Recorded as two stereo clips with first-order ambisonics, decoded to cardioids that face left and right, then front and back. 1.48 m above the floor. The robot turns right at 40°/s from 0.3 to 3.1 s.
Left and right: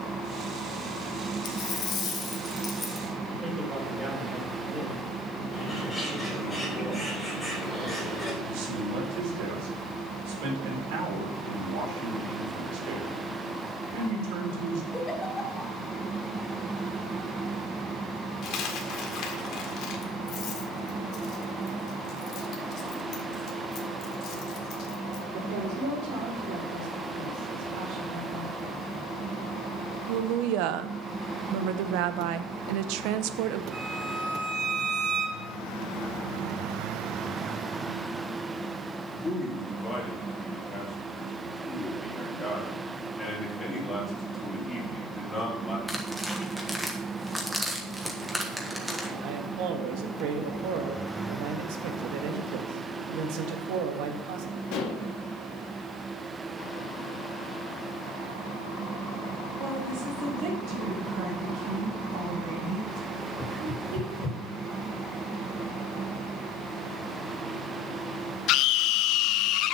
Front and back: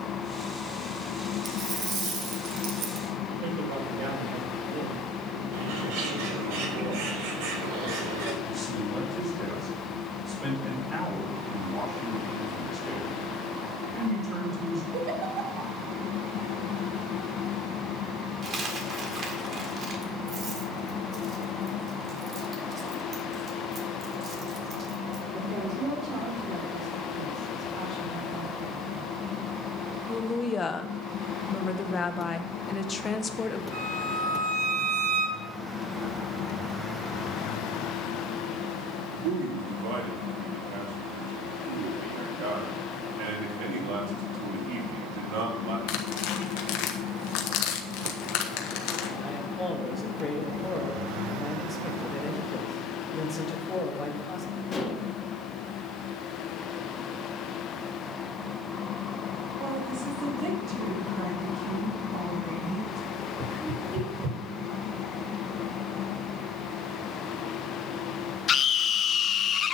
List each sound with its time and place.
1.4 s a dropped coin: 115° left, 2.5 m; by 3.1 s straight behind, 2.5 m
3.3 s a man speaking: 170° right, 4.5 m
5.5 s a bird: 175° left, 3.5 m
8.4 s a man speaking: 100° right, 4 m
14.9 s a giggle: 170° left, 1.7 m
18.4 s a dropped coin: 125° left, 1.7 m
25.3 s a woman speaking: 115° right, 4.5 m
30.1 s a woman speaking: 70° right, 0.7 m
33.7 s a violin: 145° right, 4.5 m
39.1 s a man speaking: 170° left, 3.5 m
45.9 s tearing paper: straight ahead, 1.4 m
49.2 s a man speaking: 75° right, 1.9 m
54.7 s dishes clattering: 65° left, 1.5 m
59.6 s a woman speaking: 125° right, 5.5 m
63.4 s knocking: 155° left, 3 m
68.5 s a scream: 60° left, 0.6 m